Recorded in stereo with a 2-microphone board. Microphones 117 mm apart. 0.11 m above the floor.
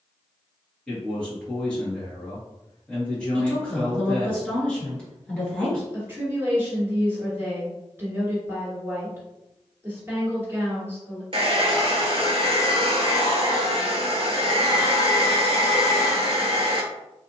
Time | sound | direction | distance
0.9 | a man speaking | 10° left (ahead or behind) | 1.8 m
3.3 | a woman speaking | 10° left (ahead or behind) | 1.5 m
5.9 | a woman speaking | 20° right (ahead or behind) | 1.7 m
11.3 | a hair dryer | 55° right (ahead or behind) | 0.6 m